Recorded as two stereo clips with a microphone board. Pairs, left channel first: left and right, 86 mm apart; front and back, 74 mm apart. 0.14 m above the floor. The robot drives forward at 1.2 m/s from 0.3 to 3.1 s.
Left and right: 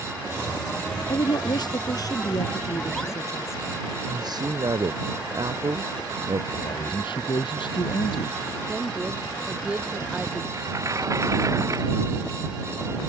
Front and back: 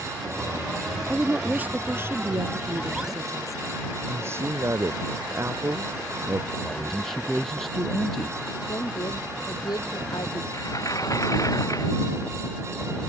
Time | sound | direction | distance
1.1 | a woman speaking | 100° left | ?
4.1 | a man speaking | 125° right | ?
6.6 | a man speaking | 85° left | ?
8.7 | a woman speaking | 15° right | ?
10.5 | a sliding door | 40° right | ?